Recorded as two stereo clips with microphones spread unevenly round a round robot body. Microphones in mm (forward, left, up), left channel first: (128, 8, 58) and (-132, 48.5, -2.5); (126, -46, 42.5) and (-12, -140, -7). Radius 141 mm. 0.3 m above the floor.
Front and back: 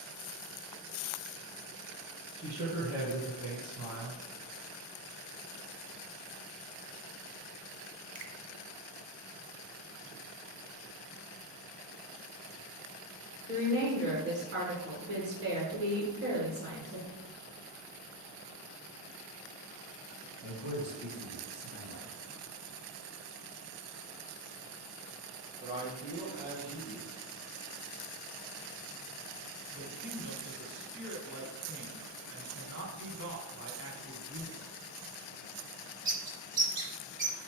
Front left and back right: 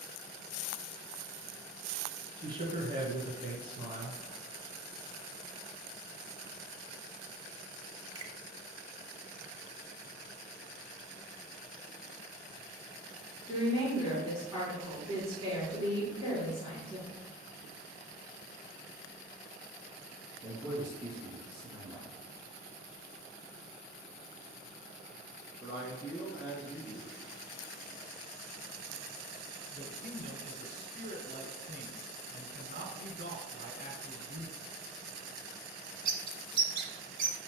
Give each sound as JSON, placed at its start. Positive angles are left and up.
{"t": 2.4, "sound": "a man speaking", "azimuth_deg": -120, "distance_m": 1.8}
{"t": 8.2, "sound": "a finger snap", "azimuth_deg": -160, "distance_m": 0.9}
{"t": 13.5, "sound": "a woman speaking", "azimuth_deg": 130, "distance_m": 3.0}
{"t": 20.4, "sound": "a man speaking", "azimuth_deg": 145, "distance_m": 2.5}
{"t": 25.6, "sound": "a man speaking", "azimuth_deg": 115, "distance_m": 1.5}
{"t": 29.7, "sound": "a man speaking", "azimuth_deg": -155, "distance_m": 2.0}
{"t": 36.0, "sound": "a bird", "azimuth_deg": -130, "distance_m": 1.8}